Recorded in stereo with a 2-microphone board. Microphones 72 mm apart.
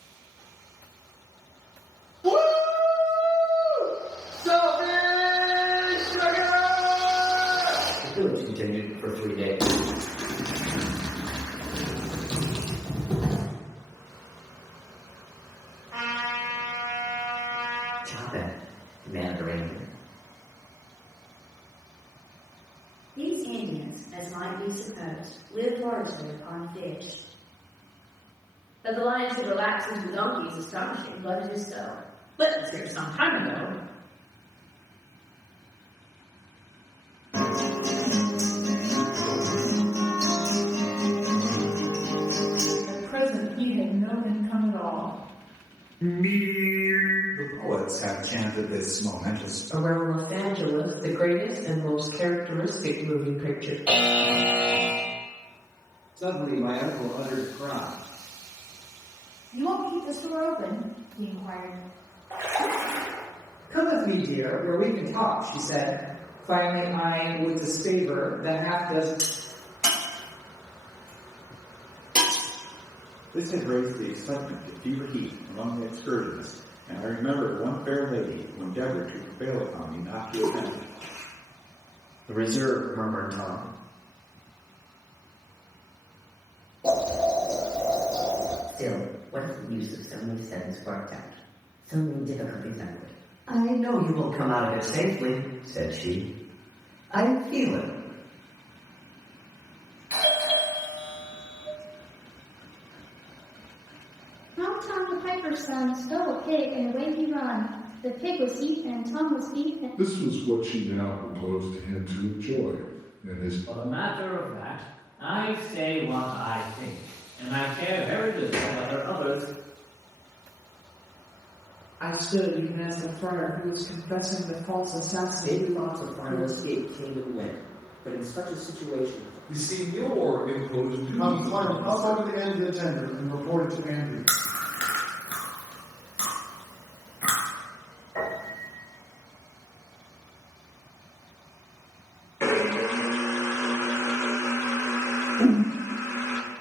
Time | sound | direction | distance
2.2 | a shout | 5° right (ahead or behind) | 1.4 m
8.0 | a man speaking | 15° right (ahead or behind) | 1.1 m
9.6 | crumpling | 10° left (ahead or behind) | 0.6 m
15.9 | a trumpet | 40° right (ahead or behind) | 1.0 m
18.0 | a man speaking | 30° right (ahead or behind) | 2.0 m
23.2 | a woman speaking | 20° right (ahead or behind) | 1.2 m
28.8 | a woman speaking | centre (ahead or behind) | 1.4 m
32.4 | a woman speaking | 25° right (ahead or behind) | 2.0 m
37.3 | a guitar | 25° left (ahead or behind) | 1.9 m
42.9 | a woman speaking | 25° left (ahead or behind) | 1.3 m
46.0 | singing | 55° left (ahead or behind) | 0.6 m
47.3 | a man speaking | 40° left (ahead or behind) | 1.3 m
49.7 | a woman speaking | 20° right (ahead or behind) | 1.7 m
53.9 | a buzzer | 20° right (ahead or behind) | 1.4 m
56.2 | a man speaking | 25° right (ahead or behind) | 1.9 m
59.5 | a woman speaking | 35° left (ahead or behind) | 1.3 m
62.3 | a splash | 35° right (ahead or behind) | 0.9 m
63.7 | a woman speaking | 40° left (ahead or behind) | 1.4 m
69.2 | a crack | 10° left (ahead or behind) | 1.8 m
73.3 | a man speaking | 20° right (ahead or behind) | 1.1 m
80.3 | a splash | 5° right (ahead or behind) | 1.7 m
82.3 | a man speaking | 20° right (ahead or behind) | 1.1 m
86.8 | boiling | 10° right (ahead or behind) | 1.5 m
88.7 | a man speaking | 20° right (ahead or behind) | 1.9 m
93.5 | a man speaking | 15° right (ahead or behind) | 1.5 m
100.1 | a doorbell | 25° right (ahead or behind) | 1.5 m
104.6 | a woman speaking | 20° left (ahead or behind) | 1.5 m
110.0 | a man speaking | 35° left (ahead or behind) | 1.3 m
113.7 | a man speaking | 20° left (ahead or behind) | 1.5 m
118.5 | a gunshot | 25° right (ahead or behind) | 0.7 m
122.0 | a woman speaking | 20° left (ahead or behind) | 1.1 m
125.4 | a man speaking | 5° left (ahead or behind) | 1.7 m
129.5 | a man speaking | 25° right (ahead or behind) | 1.2 m
131.2 | a man speaking | 20° right (ahead or behind) | 1.9 m
134.3 | chewing | 20° left (ahead or behind) | 0.7 m
138.2 | a piano | 45° left (ahead or behind) | 1.5 m
142.4 | a blender | 40° left (ahead or behind) | 0.7 m
145.4 | a whoosh | 40° right (ahead or behind) | 0.6 m